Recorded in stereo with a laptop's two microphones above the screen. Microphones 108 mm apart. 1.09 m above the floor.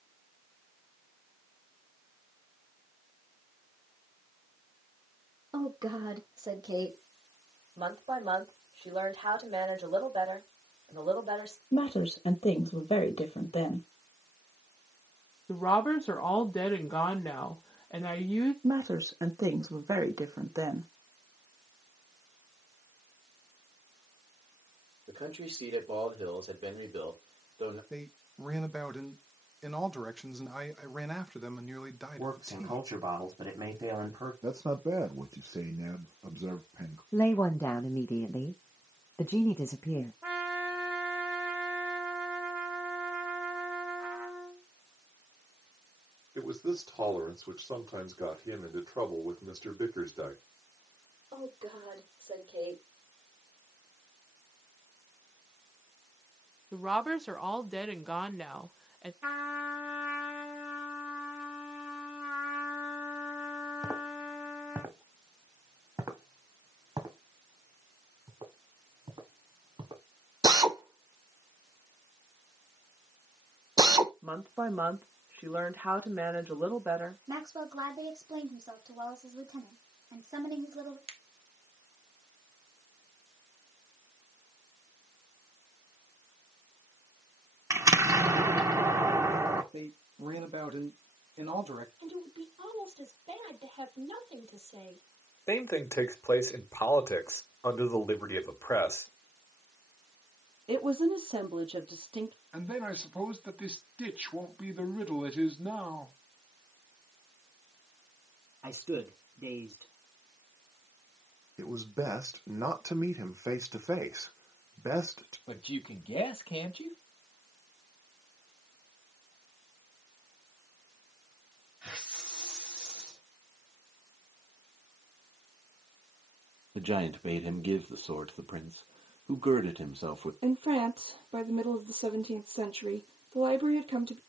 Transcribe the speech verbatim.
"Oh, God," said Kate. Month by month, she learned how to manage a little better, and a little better. Matters and things were very different then. The robbers are all dead and gone now, and I used... Matters and things were very different then. The country seat at Bald Hills had been rebuilt, though... They ran about in, in all directions, and I, I ran after them and nearly died. Works in culture bottles, but it may fail in perk. That's not bad, what you say, Neb, observed Pink. Lay one down immediately. The genie disappeared. It was this tolerance which sometimes got him into trouble with Mister Bickersdyke. "Oh, God," said Kate. The robbers are all dead and gone now, and... Month by month, she learned how to manage a little better. Maxwell gladly explained himself to Wallace's lieutenant, and summoning his little... They ran about in, in all directions. And it would be almost as bad to have nothing to say. Same thing takes place in politics, under the liberty of the press. It was an assemblage of distinct... And then I suppose that this ditch won't be the riddle it is now. I stood, dazed. It was best not to meet him face to face. Best to... But you can guess, can't you? The giant bade him give the sword to the prince, who girded himself with... In France, by the middle of the seventeenth century, the library had come to...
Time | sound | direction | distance
5.5 | a woman speaking | 40° right (ahead or behind) | 1.6 m
7.8 | a woman speaking | 80° right | 4.5 m
11.7 | a woman speaking | 85° left | 1.0 m
15.5 | a woman speaking | 30° left (ahead or behind) | 0.8 m
18.6 | a woman speaking | 35° right (ahead or behind) | 1.5 m
25.1 | a man speaking | 75° right (ahead or behind) | 4 m
27.9 | a man speaking | 5° right (ahead or behind) | 1.2 m
32.2 | a man speaking | 45° right (ahead or behind) | 3 m
34.4 | a man speaking | 30° right (ahead or behind) | 0.6 m
37.1 | a woman speaking | 25° left (ahead or behind) | 0.6 m
40.2 | a trumpet | 15° right (ahead or behind) | 2.5 m
46.4 | a man speaking | 45° right (ahead or behind) | 3 m
51.3 | a woman speaking | 65° right (ahead or behind) | 5 m
56.7 | a woman speaking | centre (ahead or behind) | 0.6 m
59.2 | a trumpet | 15° right (ahead or behind) | 1.9 m
63.8 | footsteps | 5° right (ahead or behind) | 2 m
70.4 | a drill | 40° right (ahead or behind) | 1.0 m
74.2 | a woman speaking | 20° right (ahead or behind) | 1.5 m
77.3 | a woman speaking | 40° right (ahead or behind) | 2.5 m
81.1 | a finger snap | 70° right (ahead or behind) | 1.2 m
87.7 | an explosion | 30° right (ahead or behind) | 1.5 m
89.7 | a man speaking | 80° right | 1.6 m
92.0 | a woman speaking | 85° right | 3.5 m
95.5 | a man speaking | 25° left (ahead or behind) | 1.9 m
100.7 | a woman speaking | 65° right (ahead or behind) | 1.6 m
102.5 | a man speaking | 10° right (ahead or behind) | 2 m
108.6 | a man speaking | 30° right (ahead or behind) | 2.0 m
111.6 | a man speaking | 30° right (ahead or behind) | 1.0 m
115.5 | a man speaking | 65° left (ahead or behind) | 1.1 m
121.8 | a hiss | 10° right (ahead or behind) | 2 m
126.8 | a man speaking | 80° right | 1.1 m
130.4 | a woman speaking | 70° right (ahead or behind) | 1.9 m